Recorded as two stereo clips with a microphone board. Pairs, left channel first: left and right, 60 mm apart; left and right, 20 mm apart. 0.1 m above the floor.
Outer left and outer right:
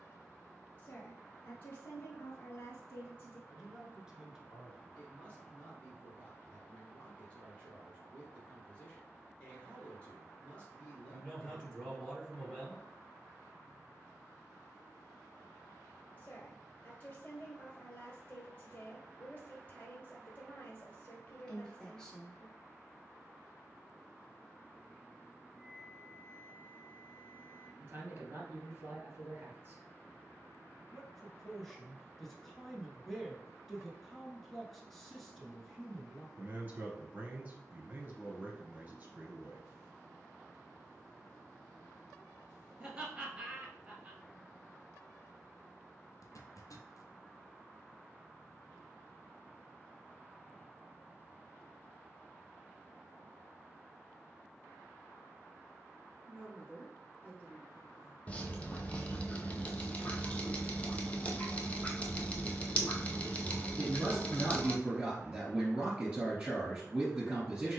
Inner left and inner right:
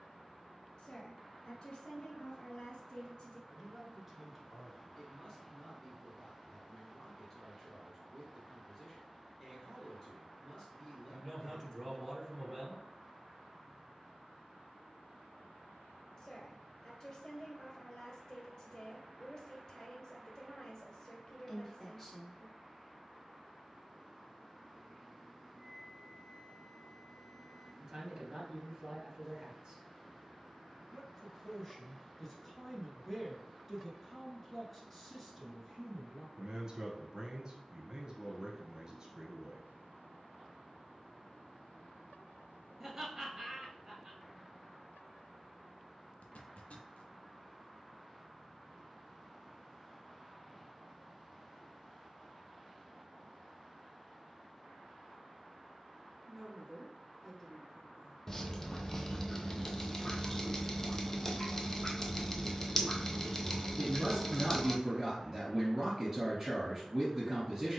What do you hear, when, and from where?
0.8 s a woman speaking: 30° left (ahead or behind), 1.3 m
3.5 s a man speaking: 10° right (ahead or behind), 1.1 m
5.0 s a man speaking: 20° left (ahead or behind), 2 m
11.1 s a man speaking: centre (ahead or behind), 2.5 m
16.2 s a woman speaking: 25° left (ahead or behind), 2 m
21.5 s a woman speaking: 10° left (ahead or behind), 1.6 m
25.6 s a flute: 20° left (ahead or behind), 1.2 m
27.8 s a man speaking: 30° right (ahead or behind), 1.8 m
30.9 s a man speaking: 5° left (ahead or behind), 1.2 m
36.4 s a man speaking: 30° right (ahead or behind), 1.3 m
42.8 s laughter: 15° right (ahead or behind), 1.5 m
46.2 s a zipper: 70° left (ahead or behind), 0.6 m
56.3 s a woman speaking: 20° right (ahead or behind), 2.5 m
58.3 s dripping: 20° left (ahead or behind), 0.6 m
63.8 s a man speaking: 20° right (ahead or behind), 1.7 m